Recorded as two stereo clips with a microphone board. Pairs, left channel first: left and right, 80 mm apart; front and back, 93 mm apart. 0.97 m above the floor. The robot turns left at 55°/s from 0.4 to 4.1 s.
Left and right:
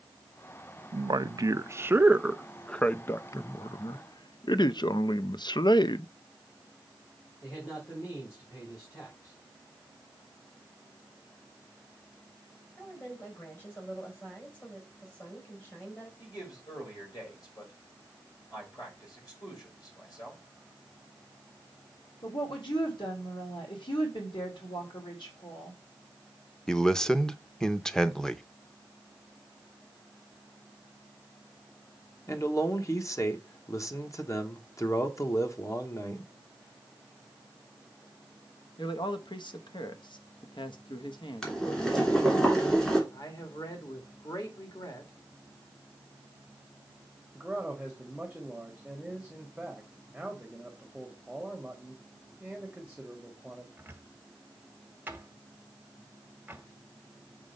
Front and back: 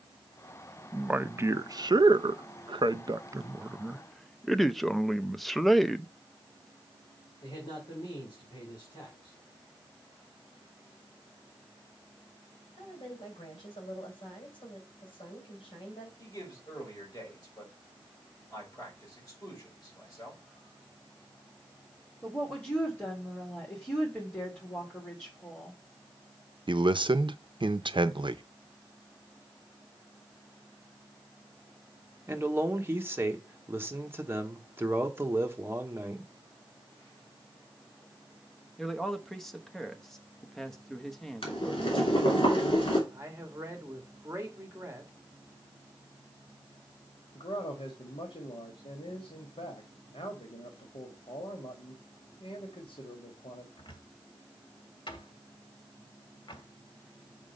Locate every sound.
0.9 s a man speaking: 95° right, 0.5 m; by 6.1 s 90° left, 0.5 m
7.4 s a man speaking: 35° left, 4 m
12.8 s a woman speaking: 25° left, 5 m
16.2 s a man speaking: 45° left, 5 m
22.2 s a woman speaking: 70° left, 2.5 m
26.7 s a man speaking: 170° left, 0.6 m
32.3 s a man speaking: 125° left, 1.1 m
38.8 s a man speaking: 90° left, 1.0 m
41.4 s boiling: 10° left, 3 m
43.1 s a man speaking: 120° left, 1.9 m
47.4 s a man speaking: 5° right, 1.5 m
53.8 s a cupboard door: 25° right, 1.2 m